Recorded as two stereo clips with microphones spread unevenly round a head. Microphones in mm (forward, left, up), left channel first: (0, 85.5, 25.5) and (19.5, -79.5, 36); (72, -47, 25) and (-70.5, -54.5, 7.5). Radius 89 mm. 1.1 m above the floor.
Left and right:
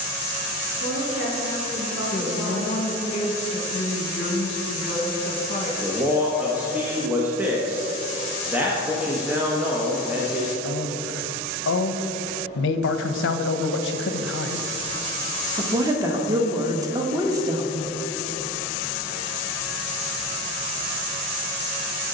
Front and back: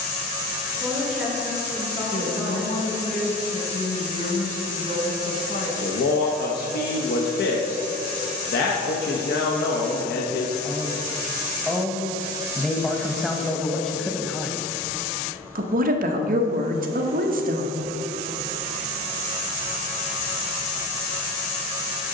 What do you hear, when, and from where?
0.8 s a woman speaking: 95° right, 3 m
2.1 s a woman speaking: 50° left, 1.7 m
5.8 s a man speaking: 5° right, 1.0 m
10.6 s a man speaking: 90° left, 0.7 m
15.6 s a woman speaking: 155° right, 1.0 m